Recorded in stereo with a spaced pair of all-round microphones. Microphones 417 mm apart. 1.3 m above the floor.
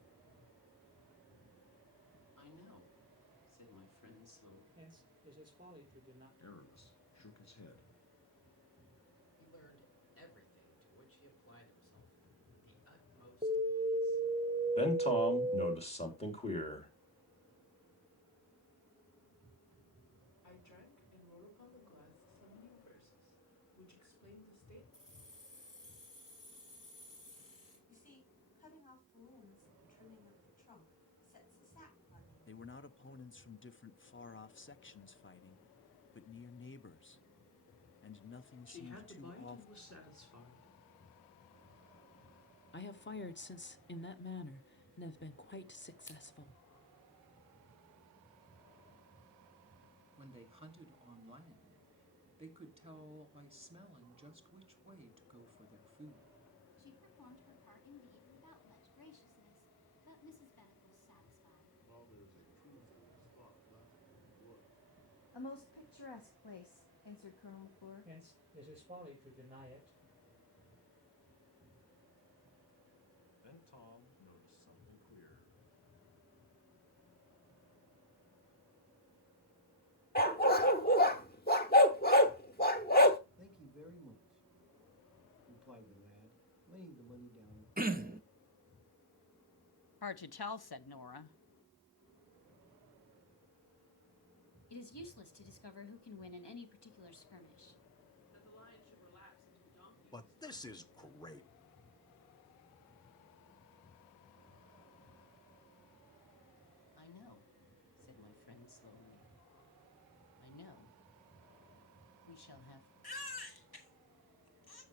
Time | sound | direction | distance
2.4 | a woman speaking | 50° left (ahead or behind) | 3.5 m
4.8 | a man speaking | 20° right (ahead or behind) | 3.5 m
6.4 | a man speaking | 40° left (ahead or behind) | 1.2 m
9.4 | a man speaking | 30° left (ahead or behind) | 4 m
13.4 | an alarm | 5° right (ahead or behind) | 1.1 m
14.8 | a man speaking | 15° left (ahead or behind) | 2.5 m
20.4 | a woman speaking | 40° left (ahead or behind) | 7.5 m
24.9 | keys jangling | 50° left (ahead or behind) | 8 m
27.9 | a woman speaking | 20° left (ahead or behind) | 6.5 m
32.5 | a man speaking | 30° left (ahead or behind) | 0.6 m
38.7 | a woman speaking | 40° left (ahead or behind) | 4 m
42.7 | a woman speaking | 25° left (ahead or behind) | 0.8 m
46.1 | scissors | 5° left (ahead or behind) | 3 m
50.2 | a woman speaking | 15° right (ahead or behind) | 2 m
56.8 | a woman speaking | 55° left (ahead or behind) | 3 m
61.9 | a man speaking | 45° left (ahead or behind) | 5 m
65.3 | a woman speaking | 75° left (ahead or behind) | 1.3 m
68.0 | a man speaking | 15° right (ahead or behind) | 4.5 m
73.4 | a man speaking | 75° left (ahead or behind) | 1.5 m
80.2 | a dog barking | 20° left (ahead or behind) | 1.0 m
83.4 | a man speaking | centre (ahead or behind) | 3 m
87.8 | throat clearing | 20° right (ahead or behind) | 0.8 m
90.0 | a woman speaking | 60° left (ahead or behind) | 0.7 m
94.7 | a woman speaking | 75° left (ahead or behind) | 1.7 m
98.3 | a woman speaking | 35° left (ahead or behind) | 4.5 m
100.1 | a man speaking | 10° left (ahead or behind) | 1.0 m
107.0 | a woman speaking | 65° left (ahead or behind) | 1.3 m
113.0 | a baby crying | 60° left (ahead or behind) | 1.6 m